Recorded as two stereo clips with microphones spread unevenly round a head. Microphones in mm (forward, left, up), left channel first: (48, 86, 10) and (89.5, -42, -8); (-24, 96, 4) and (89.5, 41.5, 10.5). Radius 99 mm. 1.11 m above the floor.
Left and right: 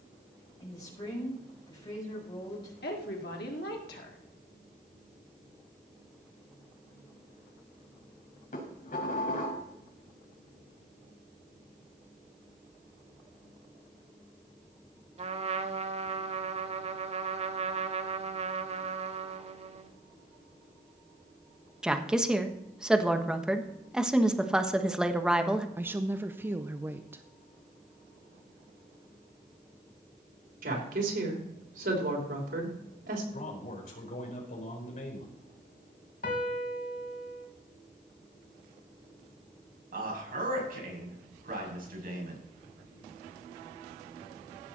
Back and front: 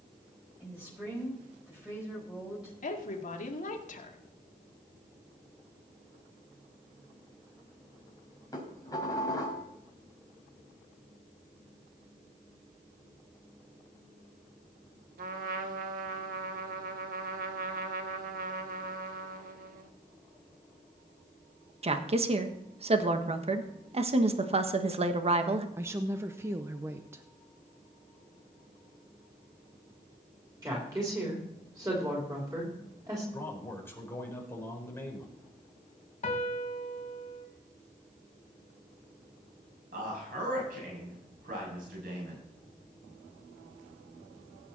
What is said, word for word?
In the spring, the Fraser wrote, "Everybody liked her." "Jack is here," said Lord Rufford, as soon as the fuss of his late arrival had... "I shall never feel her weight." "Jack is here," said Lord Rufford, as strong works were going up along the mainland. "A hurricane!" cried Mister Damon.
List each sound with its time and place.
0.6 s a woman speaking: 55° left, 5 m
2.8 s a woman speaking: 140° left, 1.9 m
8.5 s dishes clattering: 95° left, 4.5 m
15.2 s a trumpet: 30° right, 1.2 m
21.8 s a woman speaking: 10° left, 1.4 m
25.8 s a woman speaking: 65° right, 0.6 m
30.6 s a woman speaking: 100° right, 3 m
33.3 s a man speaking: 80° left, 4.5 m
36.2 s a piano: 135° left, 2 m
39.9 s a man speaking: 60° right, 6.5 m